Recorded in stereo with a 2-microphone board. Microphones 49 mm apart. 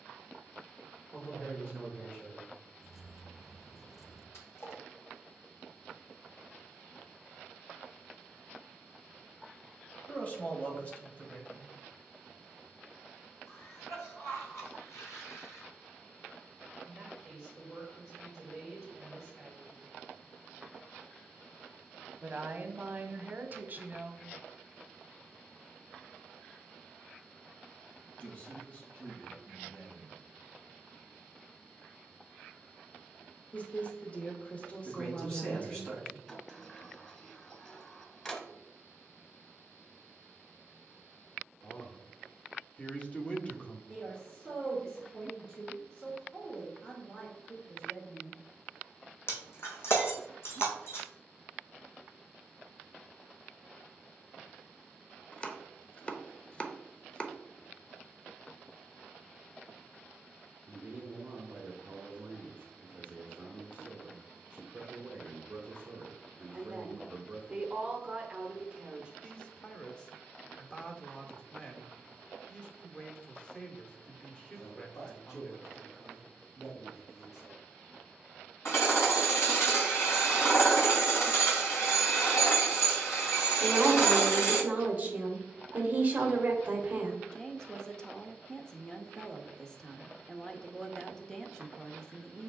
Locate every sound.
1.1 s a man speaking: 20° left (ahead or behind), 1.7 m
2.8 s keys jangling: 10° right (ahead or behind), 0.5 m
4.3 s a splash: 60° left (ahead or behind), 2 m
10.1 s a man speaking: 30° left (ahead or behind), 1.7 m
13.5 s a cough: 65° left (ahead or behind), 2.5 m
16.8 s a woman speaking: 5° left (ahead or behind), 2 m
22.2 s a woman speaking: 40° right (ahead or behind), 0.9 m
28.2 s a man speaking: 25° left (ahead or behind), 3.5 m
33.5 s a woman speaking: 30° left (ahead or behind), 1.0 m
34.9 s a man speaking: 20° left (ahead or behind), 3.5 m
36.3 s a sliding door: 15° left (ahead or behind), 1.1 m
41.6 s a man speaking: 25° left (ahead or behind), 1.2 m
43.9 s a woman speaking: 15° left (ahead or behind), 1.4 m
49.3 s breaking glass: 55° left (ahead or behind), 1.7 m
55.3 s chopping: 25° left (ahead or behind), 0.7 m
60.7 s a man speaking: 25° right (ahead or behind), 1.3 m
66.5 s a woman speaking: 20° right (ahead or behind), 1.1 m
69.2 s a man speaking: 20° left (ahead or behind), 1.1 m
74.5 s a man speaking: 70° left (ahead or behind), 3 m
78.7 s hammering: 70° left (ahead or behind), 2.5 m
83.6 s a woman speaking: 30° right (ahead or behind), 1.6 m
87.3 s a woman speaking: 10° left (ahead or behind), 0.8 m